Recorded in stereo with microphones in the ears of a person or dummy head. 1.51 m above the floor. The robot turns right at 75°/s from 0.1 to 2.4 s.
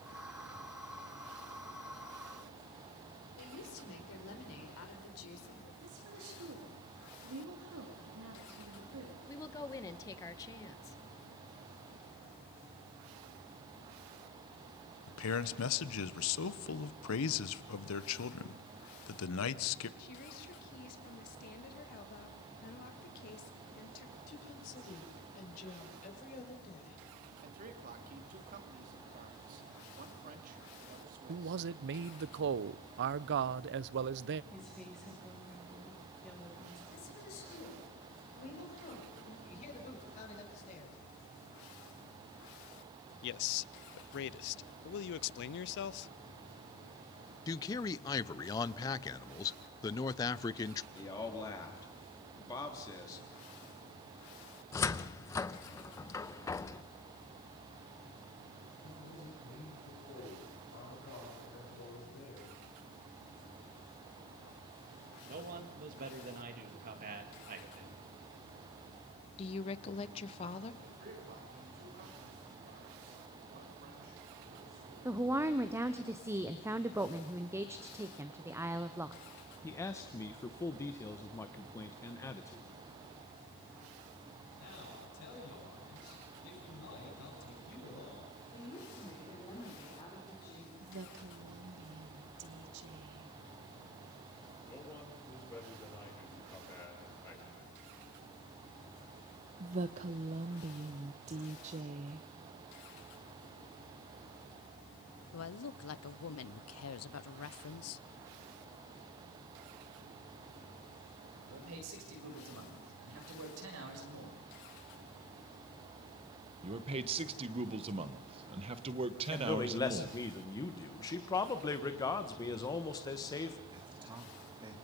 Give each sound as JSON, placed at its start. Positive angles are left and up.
{"t": 3.4, "sound": "a woman speaking", "side_deg": 85, "distance_m": 5.0}
{"t": 5.8, "sound": "a woman speaking", "side_deg": -85, "distance_m": 3.5}
{"t": 9.3, "sound": "a woman speaking", "side_deg": 20, "distance_m": 1.4}
{"t": 15.1, "sound": "a man speaking", "side_deg": 75, "distance_m": 1.3}
{"t": 20.0, "sound": "a woman speaking", "side_deg": 50, "distance_m": 2.5}
{"t": 24.3, "sound": "a woman speaking", "side_deg": 40, "distance_m": 5.5}
{"t": 27.4, "sound": "a man speaking", "side_deg": -45, "distance_m": 2.5}
{"t": 31.3, "sound": "a man speaking", "side_deg": -65, "distance_m": 0.6}
{"t": 34.5, "sound": "a woman speaking", "side_deg": 10, "distance_m": 3.0}
{"t": 36.9, "sound": "a woman speaking", "side_deg": 55, "distance_m": 8.5}
{"t": 39.4, "sound": "a man speaking", "side_deg": 40, "distance_m": 7.0}
{"t": 43.2, "sound": "a man speaking", "side_deg": 65, "distance_m": 0.6}
{"t": 47.5, "sound": "a man speaking", "side_deg": 20, "distance_m": 0.8}
{"t": 50.9, "sound": "a man speaking", "side_deg": 20, "distance_m": 4.0}
{"t": 54.7, "sound": "a cupboard door", "side_deg": 15, "distance_m": 0.7}
{"t": 58.8, "sound": "a man speaking", "side_deg": 55, "distance_m": 9.5}
{"t": 65.2, "sound": "a man speaking", "side_deg": -50, "distance_m": 2.5}
{"t": 69.4, "sound": "a woman speaking", "side_deg": 30, "distance_m": 1.4}
{"t": 70.8, "sound": "a man speaking", "side_deg": -50, "distance_m": 8.0}
{"t": 75.0, "sound": "a woman speaking", "side_deg": -10, "distance_m": 0.9}
{"t": 79.6, "sound": "a man speaking", "side_deg": 15, "distance_m": 0.9}
{"t": 84.6, "sound": "a man speaking", "side_deg": 90, "distance_m": 9.0}
{"t": 88.5, "sound": "a woman speaking", "side_deg": 25, "distance_m": 5.5}
{"t": 90.8, "sound": "a woman speaking", "side_deg": -65, "distance_m": 2.0}
{"t": 94.6, "sound": "a man speaking", "side_deg": 20, "distance_m": 6.5}
{"t": 99.6, "sound": "a woman speaking", "side_deg": -40, "distance_m": 0.8}
{"t": 105.3, "sound": "a woman speaking", "side_deg": 70, "distance_m": 0.8}
{"t": 111.5, "sound": "a man speaking", "side_deg": -85, "distance_m": 6.0}
{"t": 116.6, "sound": "a man speaking", "side_deg": -35, "distance_m": 1.2}
{"t": 119.3, "sound": "a man speaking", "side_deg": 25, "distance_m": 1.5}
{"t": 123.7, "sound": "a man speaking", "side_deg": -20, "distance_m": 3.0}